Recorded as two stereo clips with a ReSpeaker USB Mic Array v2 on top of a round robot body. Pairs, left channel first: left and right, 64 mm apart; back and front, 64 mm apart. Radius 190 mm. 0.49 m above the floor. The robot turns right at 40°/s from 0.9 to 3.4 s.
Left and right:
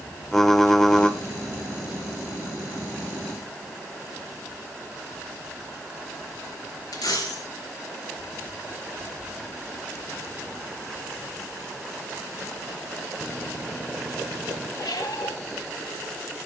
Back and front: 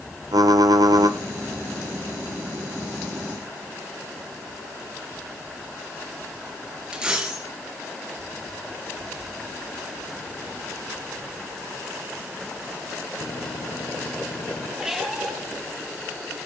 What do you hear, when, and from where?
0.3 s typing on a keyboard: 5° left, 1.3 m; by 1.2 s 20° left, 1.3 m
6.9 s a dropped coin: 80° left, 4 m
13.2 s a gunshot: straight behind, 6 m
14.8 s a squeak: 85° left, 2.5 m